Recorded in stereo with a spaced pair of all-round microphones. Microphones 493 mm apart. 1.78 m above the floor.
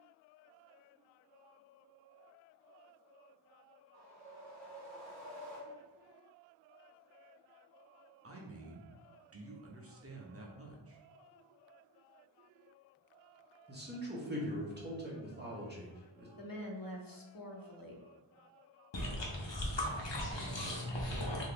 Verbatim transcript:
I mean, do you understand that much? The central figure of Toltec mythology is... The man laughed scornfully.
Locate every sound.
3.9 s a whoosh: 35° right (ahead or behind), 1.8 m
8.2 s a man speaking: 30° right (ahead or behind), 0.6 m
13.7 s a man speaking: 20° right (ahead or behind), 0.9 m
16.4 s a woman speaking: 45° left (ahead or behind), 0.6 m
18.9 s chewing: 60° left (ahead or behind), 0.6 m